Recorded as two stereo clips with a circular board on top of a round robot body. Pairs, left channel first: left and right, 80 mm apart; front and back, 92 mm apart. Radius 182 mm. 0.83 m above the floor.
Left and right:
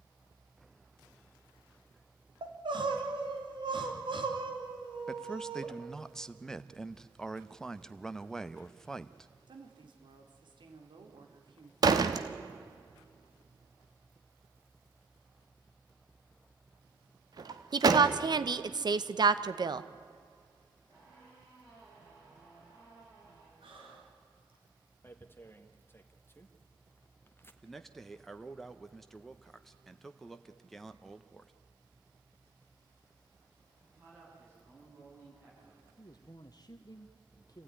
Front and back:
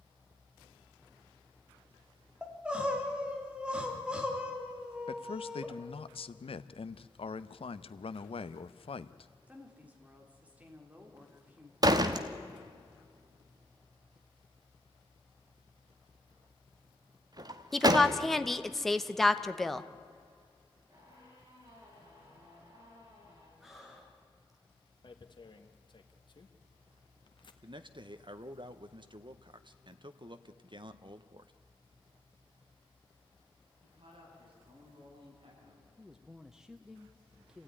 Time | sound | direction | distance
2.4 | crying | 100° right | 3 m
5.1 | a man speaking | 5° left | 0.9 m
9.5 | a woman speaking | 105° right | 3.5 m
11.8 | a door slam | 130° right | 1.0 m
17.7 | a woman speaking | 85° right | 1.2 m
20.9 | a squeak | 125° right | 10 m
23.6 | breathing | 90° right | 3 m
25.0 | tearing paper | 30° left | 1.6 m
27.6 | a man speaking | 175° left | 1.1 m
33.8 | a man speaking | 150° right | 9.5 m
36.0 | a man speaking | 95° left | 1.1 m